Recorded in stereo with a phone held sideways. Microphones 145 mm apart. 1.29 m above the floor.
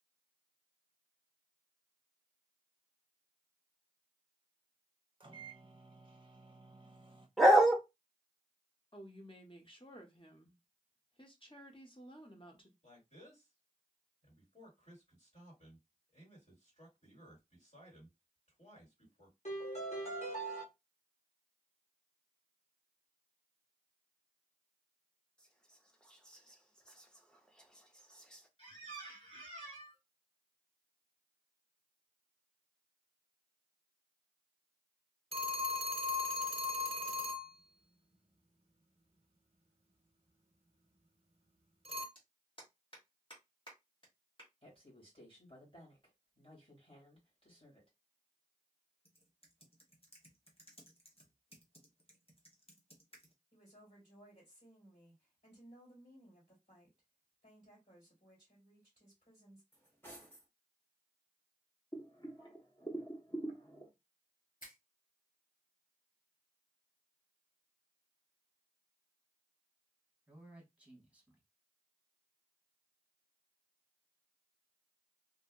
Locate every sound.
5.2 s a microwave: 35° right (ahead or behind), 0.6 m
7.4 s a dog barking: centre (ahead or behind), 0.7 m
8.9 s a woman speaking: 35° left (ahead or behind), 0.8 m
12.8 s a man speaking: 55° left (ahead or behind), 2 m
19.4 s a piano: 50° left (ahead or behind), 1.2 m
25.4 s whispering: 5° left (ahead or behind), 0.7 m
28.6 s a squeak: 40° left (ahead or behind), 2 m
35.3 s a phone ringing: 45° right (ahead or behind), 0.5 m
42.1 s a clap: 35° left (ahead or behind), 1.3 m
44.6 s a woman speaking: 40° left (ahead or behind), 1.9 m
49.0 s typing on a keyboard: 40° left (ahead or behind), 0.7 m
53.5 s a woman speaking: 75° left (ahead or behind), 1.7 m
59.7 s cutlery clinking: 15° left (ahead or behind), 1.1 m
61.9 s boiling: 30° left (ahead or behind), 0.8 m
64.6 s a finger snap: 70° left (ahead or behind), 1.3 m
70.3 s a man speaking: 10° right (ahead or behind), 1.2 m